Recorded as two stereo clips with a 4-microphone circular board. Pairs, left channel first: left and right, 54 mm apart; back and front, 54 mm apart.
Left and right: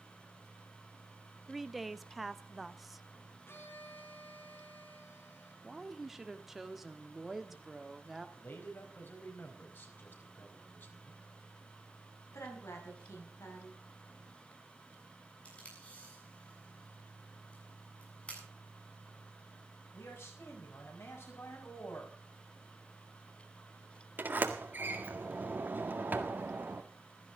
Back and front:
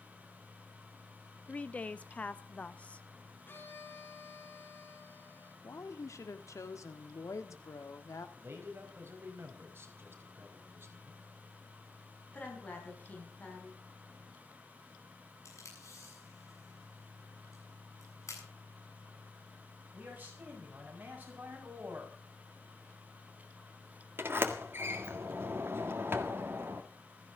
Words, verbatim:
Three days passed thus. Why he should have chosen Lloydsboro that laid it up as a remembrance, suggested Beverly. But I'm glad the king found. We are standing on a massive iron ore.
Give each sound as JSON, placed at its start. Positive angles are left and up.
{"t": 1.5, "sound": "a woman speaking", "azimuth_deg": -175, "distance_m": 0.9}
{"t": 3.5, "sound": "a violin", "azimuth_deg": 130, "distance_m": 4.5}
{"t": 5.6, "sound": "a woman speaking", "azimuth_deg": -175, "distance_m": 1.6}
{"t": 8.4, "sound": "a man speaking", "azimuth_deg": 45, "distance_m": 4.0}
{"t": 12.3, "sound": "a woman speaking", "azimuth_deg": 115, "distance_m": 6.5}
{"t": 15.4, "sound": "tape being pulled", "azimuth_deg": 160, "distance_m": 8.0}
{"t": 19.9, "sound": "a man speaking", "azimuth_deg": 60, "distance_m": 6.5}
{"t": 24.2, "sound": "a sliding door", "azimuth_deg": -40, "distance_m": 1.8}